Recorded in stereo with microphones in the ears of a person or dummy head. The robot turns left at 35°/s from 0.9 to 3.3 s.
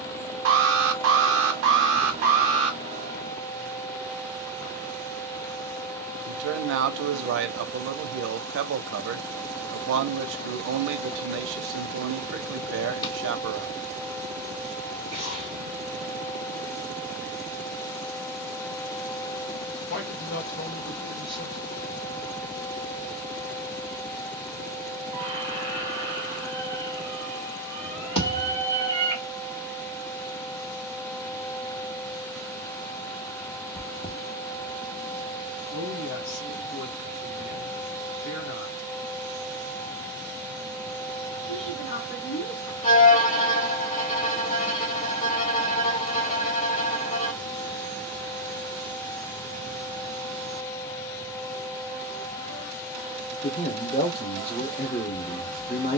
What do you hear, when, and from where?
0.5 s an alarm: 85° right, 0.7 m; by 2.8 s 150° right, 0.7 m
6.3 s a man speaking: 70° right (ahead or behind), 0.6 m
13.0 s tapping: 25° left (ahead or behind), 0.6 m
15.1 s an explosion: 30° left (ahead or behind), 1.6 m
19.9 s a man speaking: 40° left (ahead or behind), 0.5 m
25.1 s a squeak: 20° right (ahead or behind), 1.0 m
28.1 s a thud: 25° left (ahead or behind), 1.6 m
33.8 s chewing: 5° left (ahead or behind), 0.6 m
35.7 s a man speaking: 65° left (ahead or behind), 1.3 m
41.5 s a woman speaking: 55° left (ahead or behind), 1.1 m
42.8 s a violin: 40° left (ahead or behind), 0.9 m
53.4 s a man speaking: 30° left (ahead or behind), 0.9 m